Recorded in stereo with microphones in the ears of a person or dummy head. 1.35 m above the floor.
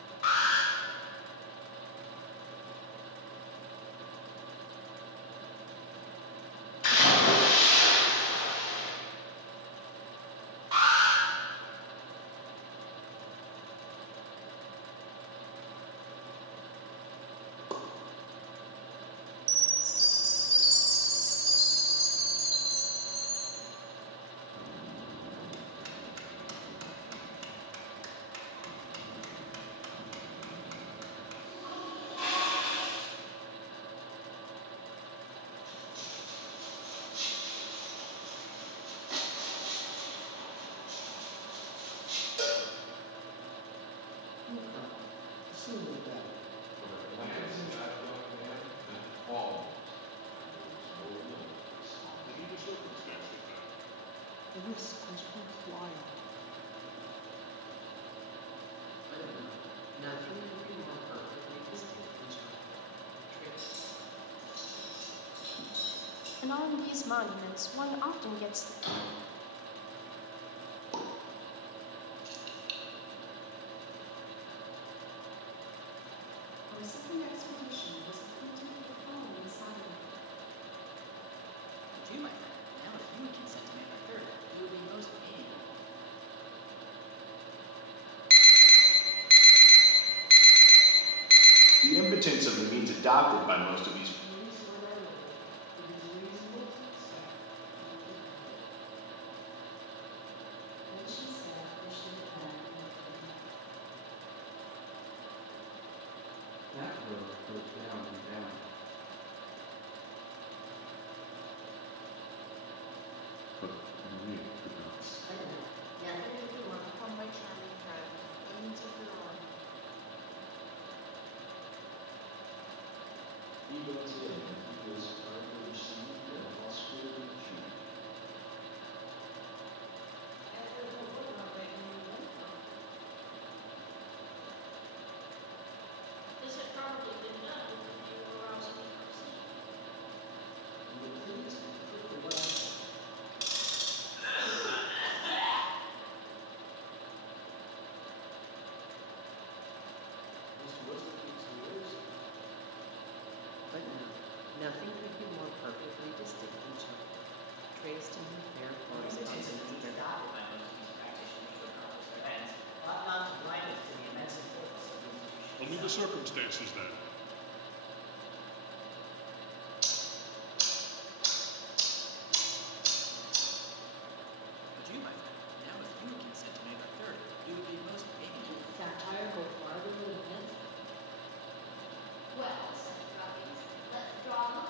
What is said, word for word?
risk was worthwhile. I don't know. Naturally, we more perfectly distinct each other. Traits. And on these monuments, one often gets the Our second expedition was appointed for the following Saturday. I do, my friend. Now if you would consent to make our third, it would be most amiable. The impotence of the means adopted by most of these Even today, he was proudly received and hospitably treated. And there's no word on where he went from. This had probably been done with the view of arousing you from sleep. You were pleased to prove the well. Mister Wester thinks the worst. But no, nothing could be more perfectly distinct each other, traced in her fair correspondence. The means adopted by most of these practitioners to accomplish their ends ought not to blind us to the immense importance of the institution itself. Under the circumstances, then. Adieu, my friend. Now, if you would consent to make our third, it would be most amiable. Did satire go farther than hint? Well, said Ruggins, let's draw a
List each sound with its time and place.
0.2 s an alarm: 45° left (ahead or behind), 1.5 m
6.8 s a splash: 45° left (ahead or behind), 2 m
10.7 s an alarm: 25° right (ahead or behind), 1.8 m
17.7 s a pop: 25° right (ahead or behind), 0.8 m
19.5 s a chime: 35° right (ahead or behind), 0.6 m
24.5 s a bell: 70° right (ahead or behind), 1.0 m
31.4 s a toilet flushing: 5° right (ahead or behind), 2.0 m
35.6 s footsteps: 35° right (ahead or behind), 2.0 m; by 42.3 s 55° right (ahead or behind), 4 m
42.4 s a cowbell: 45° right (ahead or behind), 1.4 m
44.5 s a man speaking: 45° right (ahead or behind), 1.1 m
46.8 s a man speaking: 20° right (ahead or behind), 2 m
52.2 s a man speaking: 40° left (ahead or behind), 0.7 m
54.5 s a woman speaking: 10° left (ahead or behind), 0.6 m
59.1 s a woman speaking: 70° right (ahead or behind), 1.9 m
63.6 s cutlery clinking: 5° right (ahead or behind), 1.3 m
66.4 s a woman speaking: 70° left (ahead or behind), 0.6 m
68.8 s a door slam: 60° left (ahead or behind), 1.8 m
70.9 s a pop: 65° right (ahead or behind), 1.1 m
72.2 s keys jangling: 70° right (ahead or behind), 0.6 m
76.7 s a woman speaking: 65° left (ahead or behind), 1.9 m
82.0 s a man speaking: 65° right (ahead or behind), 0.9 m
88.3 s an alarm: 55° right (ahead or behind), 0.8 m
91.8 s a man speaking: 20° right (ahead or behind), 0.9 m
94.2 s a woman speaking: 65° left (ahead or behind), 1.6 m
100.9 s a woman speaking: 60° left (ahead or behind), 1.6 m
106.7 s a man speaking: 25° right (ahead or behind), 1.3 m
113.6 s a man speaking: 40° left (ahead or behind), 0.5 m
115.3 s a woman speaking: 85° right, 2.5 m
117.0 s a woman speaking: 15° left (ahead or behind), 1.2 m
123.7 s a man speaking: 70° right (ahead or behind), 2.5 m
130.5 s a man speaking: 20° right (ahead or behind), 3 m
136.4 s a woman speaking: 80° right, 1.4 m
140.9 s a man speaking: 60° left (ahead or behind), 1.6 m
142.3 s ticking: 15° right (ahead or behind), 0.7 m
144.2 s a cough: centre (ahead or behind), 1.9 m
150.6 s a man speaking: 25° left (ahead or behind), 1.0 m
153.7 s a woman speaking: 55° right (ahead or behind), 0.5 m
158.9 s a man speaking: 50° left (ahead or behind), 2.5 m
165.6 s a man speaking: 50° right (ahead or behind), 0.5 m
169.8 s ticking: 45° right (ahead or behind), 1.9 m
174.8 s a man speaking: 70° right (ahead or behind), 0.6 m
178.4 s a woman speaking: 25° right (ahead or behind), 1.1 m
182.3 s a woman speaking: 40° left (ahead or behind), 1.2 m